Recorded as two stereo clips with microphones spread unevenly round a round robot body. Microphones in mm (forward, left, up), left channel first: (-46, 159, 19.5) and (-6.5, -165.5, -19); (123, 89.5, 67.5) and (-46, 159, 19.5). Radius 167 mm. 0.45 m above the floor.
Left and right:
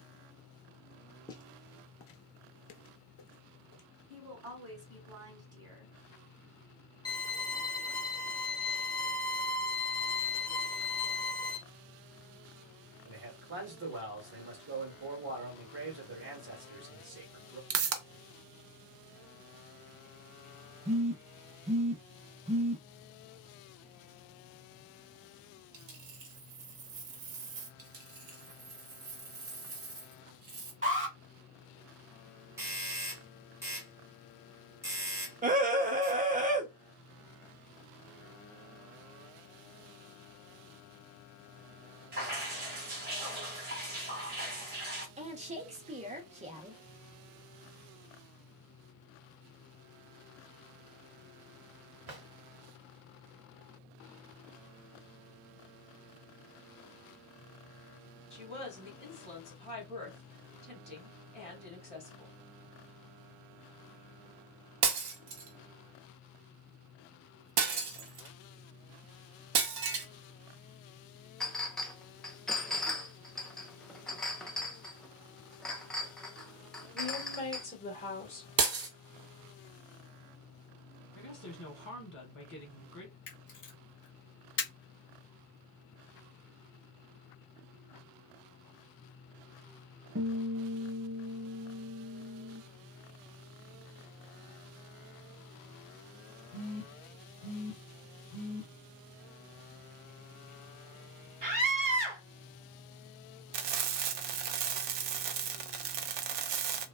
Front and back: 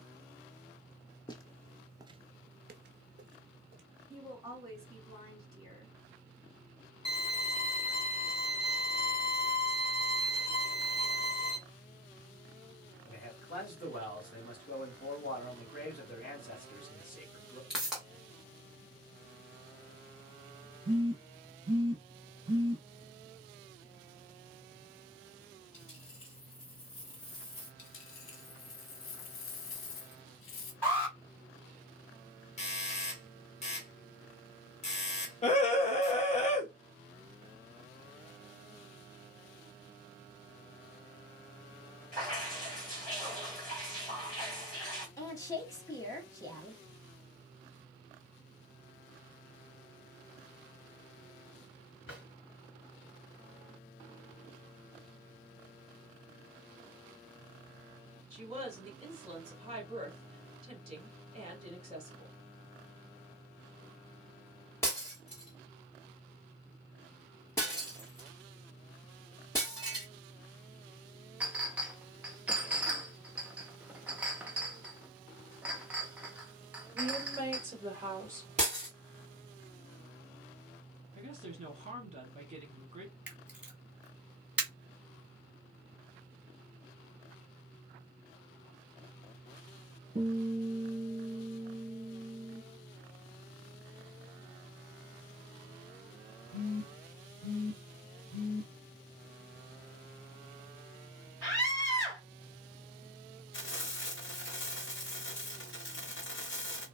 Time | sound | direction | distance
1.3 | footsteps | 25° left | 0.6 m
4.1 | a woman speaking | 150° right | 1.6 m
7.0 | a violin | 25° left | 1.1 m
13.1 | a man speaking | 65° right | 1.3 m
17.7 | a pop | 125° right | 0.5 m
20.9 | a phone buzzing | 155° right | 0.7 m
25.7 | a dropped coin | 75° right | 1.0 m
27.8 | a dropped coin | 25° right | 0.8 m
30.8 | an alarm | 120° right | 1.9 m
32.6 | a doorbell | 35° right | 1.2 m
35.4 | a scream | 70° right | 0.8 m
42.1 | dripping | 125° right | 1.6 m
45.2 | a woman speaking | 110° right | 0.8 m
52.1 | a drawer | 65° right | 1.1 m
58.3 | a woman speaking | 165° left | 1.6 m
64.8 | breaking glass | 105° right | 0.8 m
71.4 | a clink | 165° right | 0.5 m
76.9 | a woman speaking | 160° left | 1.5 m
78.6 | breaking glass | 130° right | 1.4 m
81.2 | a woman speaking | 140° left | 1.7 m
83.3 | a camera shutter | 115° left | 1.5 m
90.2 | a guitar | 140° right | 0.7 m
96.5 | a phone buzzing | 10° left | 1.4 m
101.4 | a scream | 120° right | 1.7 m
103.5 | frying | 70° right | 0.5 m